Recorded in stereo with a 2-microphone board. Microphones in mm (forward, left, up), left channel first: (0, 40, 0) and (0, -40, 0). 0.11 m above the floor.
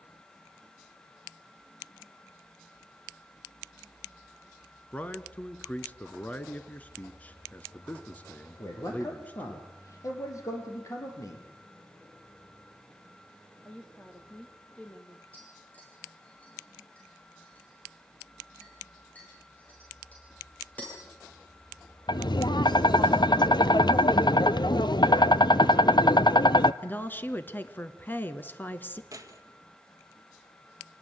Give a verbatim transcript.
Strive to increase the variety of your speech as the business name Where'd of what come Labor's from? Tool. And what is going to become of me? Are you proud of me? Remember, And all she would take for pay was five cents.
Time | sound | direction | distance
4.9 | a man speaking | 20° left (ahead or behind) | 1.1 m
8.6 | a man speaking | 45° left (ahead or behind) | 5 m
13.7 | a woman speaking | 20° left (ahead or behind) | 3.5 m
15.3 | tapping | 20° left (ahead or behind) | 6.5 m
22.1 | tapping | 65° left (ahead or behind) | 0.6 m
26.8 | a woman speaking | 25° left (ahead or behind) | 1.2 m
29.1 | keys jangling | 40° right (ahead or behind) | 1.9 m